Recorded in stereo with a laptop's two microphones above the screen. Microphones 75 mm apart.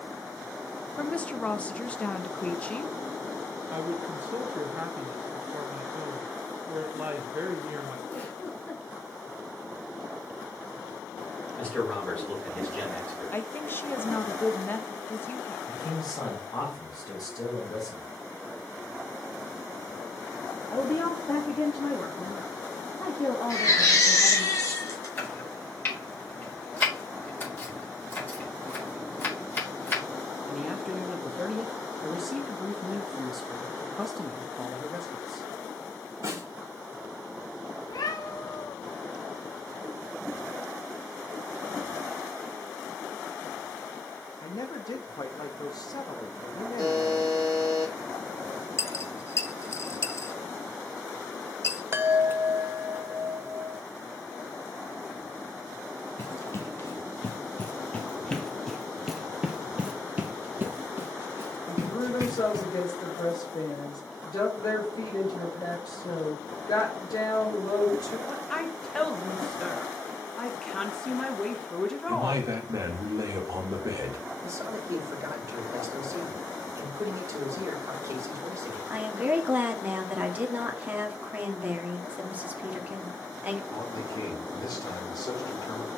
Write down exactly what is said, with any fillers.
From Mister Rossiter's down to Queechy. I would consult your happiness before my own, for it lies very near my heart. Mister Roberts looked at his gem expert. I think she has not a good method as you have. The king's son often stood still and listened. I will be off back again to my work now. I feel all the better. In the afternoon of the thirtieth, I received a brief note from Miss Ford requesting me to call at her residence. I never did quite like those settling women. Themselves against the breastbands, ducked their feet into the packed snow, got down low to what I tell you, sir. I can't see my way through it at all. Am I that man who lay upon the bed? He saw that he had forgotten to replace the receiver, and putting it to his ear caught Casey's voice. I am very glad now that I did not have cranberry, said Missus Peterkin. And on the king, this time with such determined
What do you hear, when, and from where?
1.0 s a woman speaking: 20° left (ahead or behind), 0.5 m
3.7 s a woman speaking: 30° right (ahead or behind), 0.8 m
8.1 s a giggle: 25° left (ahead or behind), 2.0 m
11.6 s a man speaking: 20° left (ahead or behind), 3 m
13.3 s a woman speaking: 30° left (ahead or behind), 0.7 m
15.7 s a man speaking: 65° left (ahead or behind), 4 m
20.7 s a woman speaking: 40° left (ahead or behind), 1.6 m
23.5 s a baby crying: 55° left (ahead or behind), 2.5 m
25.2 s chopping: 30° left (ahead or behind), 3 m
30.5 s a man speaking: centre (ahead or behind), 0.7 m
36.2 s a snare drum: 45° right (ahead or behind), 1.7 m
37.8 s a cat meowing: 65° left (ahead or behind), 1.1 m
44.4 s a man speaking: 65° left (ahead or behind), 0.9 m
46.8 s a buzzer: 75° left (ahead or behind), 4 m
48.8 s a dropped coin: 40° left (ahead or behind), 0.7 m
51.9 s a chime: 35° right (ahead or behind), 0.7 m
56.2 s running footsteps: 45° left (ahead or behind), 2 m; by 62.7 s 50° right (ahead or behind), 2.5 m
61.7 s a woman speaking: 75° left (ahead or behind), 3 m
68.3 s a woman speaking: 10° left (ahead or behind), 0.9 m
72.1 s a man speaking: 55° right (ahead or behind), 1.4 m
74.4 s a man speaking: 45° right (ahead or behind), 2.5 m
78.9 s a woman speaking: 25° right (ahead or behind), 1.6 m
83.7 s a man speaking: 75° left (ahead or behind), 3.5 m